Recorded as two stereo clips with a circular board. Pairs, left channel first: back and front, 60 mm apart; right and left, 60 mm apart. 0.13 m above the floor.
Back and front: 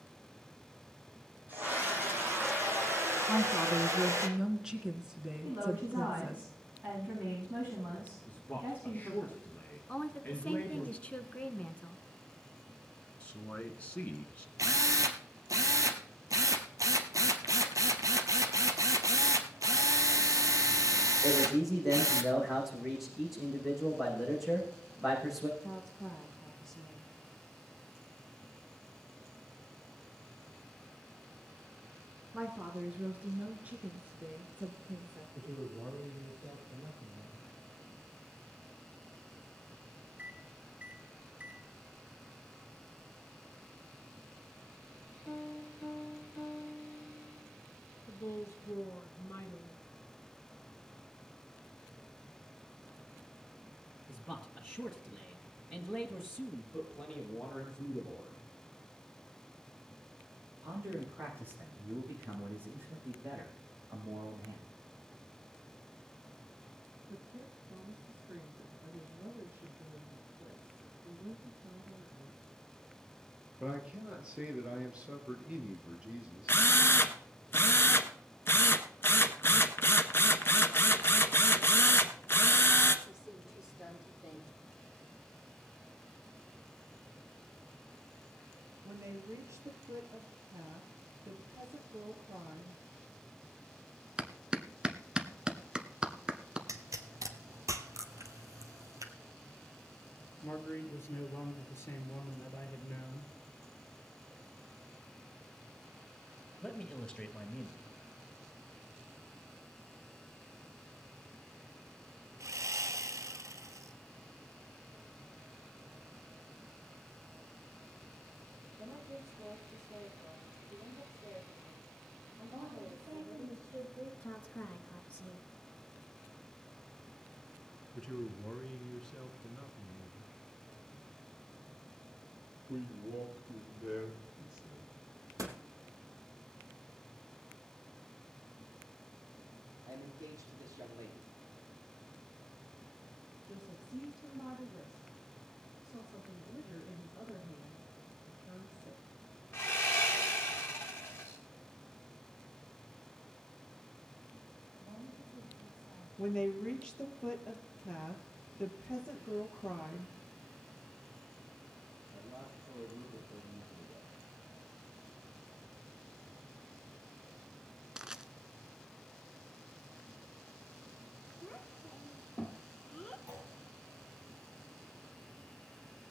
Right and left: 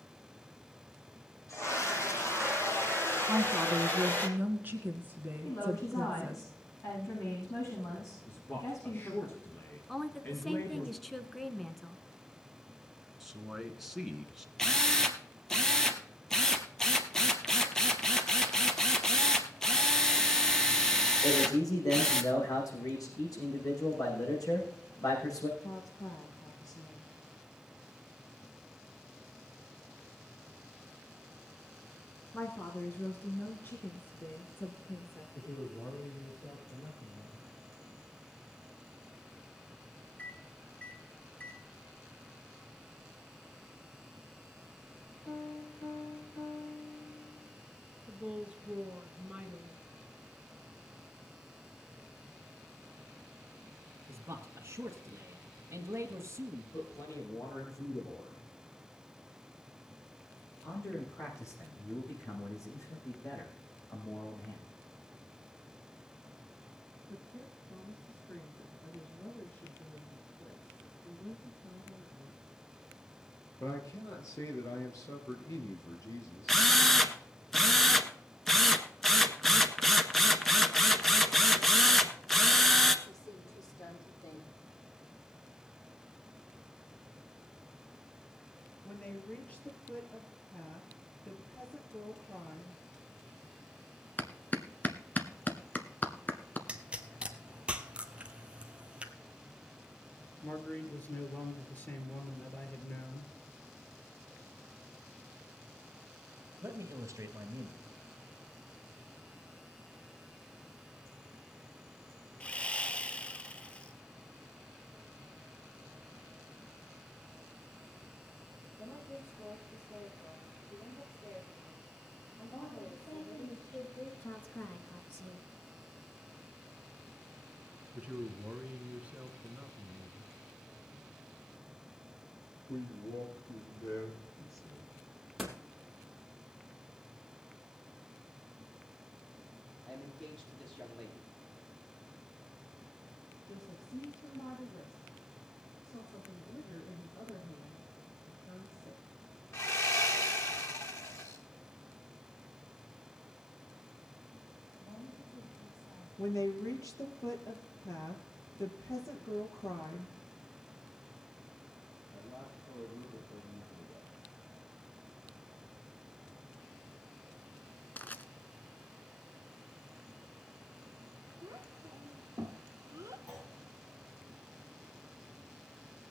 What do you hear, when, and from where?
1.5 s a scream: 55° right, 5.5 m; by 4.3 s 35° right, 4 m
3.3 s a woman speaking: 70° left, 1.9 m
5.4 s a woman speaking: 65° right, 9 m
8.3 s a man speaking: 125° right, 2 m
9.9 s a woman speaking: straight behind, 1.2 m
13.2 s a man speaking: 170° left, 1.1 m
14.6 s a drill: 10° right, 1.6 m
21.2 s a man speaking: 85° right, 6 m
25.6 s a woman speaking: 100° right, 5.5 m
32.3 s a woman speaking: 55° right, 1.5 m
35.3 s a man speaking: 55° right, 6.5 m
40.2 s a microwave: 40° right, 1.0 m
45.2 s a piano: 90° right, 4.5 m
48.1 s a woman speaking: 160° left, 1.3 m
54.1 s a man speaking: 90° left, 2.0 m
56.7 s a man speaking: 105° right, 4 m
60.6 s a man speaking: 55° right, 6.5 m
67.1 s a woman speaking: 35° right, 2 m
73.6 s a man speaking: 70° right, 3 m
76.5 s a drill: 170° right, 1.3 m
83.0 s a woman speaking: 75° right, 7.5 m
88.8 s a woman speaking: 25° right, 3.5 m
94.2 s a clap: 60° right, 1.1 m
96.7 s a pop: 20° left, 1.1 m
100.4 s a man speaking: 135° right, 3 m
106.6 s a man speaking: 105° left, 2 m
112.4 s sawing: 20° right, 0.7 m
118.8 s a woman speaking: 40° right, 5 m
122.5 s a woman speaking: 45° right, 7 m
124.2 s a woman speaking: 130° right, 2.5 m
127.9 s a man speaking: 110° left, 1.3 m
132.7 s a man speaking: 75° right, 3.5 m
135.4 s a door slam: straight ahead, 2.5 m
139.8 s a man speaking: 10° right, 4.5 m
143.5 s a woman speaking: 80° right, 4 m
149.5 s sawing: 125° right, 3.5 m
154.8 s a woman speaking: 65° right, 8.5 m
156.2 s a woman speaking: 105° right, 3 m
162.1 s a man speaking: 55° right, 5 m
168.0 s crushing: 65° right, 0.5 m
171.4 s a child speaking: 100° left, 1.9 m
173.3 s a clunk: 60° right, 9 m